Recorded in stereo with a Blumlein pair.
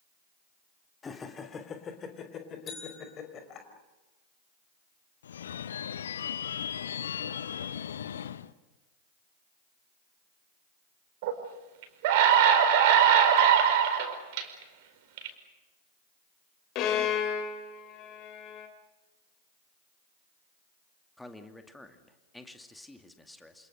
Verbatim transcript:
Carlini returned, anxious to see his mistress,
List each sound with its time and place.
1.0 s laughter: 15° left, 2.5 m; by 3.7 s 30° left, 5 m
2.7 s a bell: 25° left, 5.5 m
5.2 s a phone ringing: 65° left, 0.8 m
11.2 s a scream: 50° right, 5 m
16.8 s a violin: 40° left, 2.5 m
21.2 s a man speaking: 5° left, 2.5 m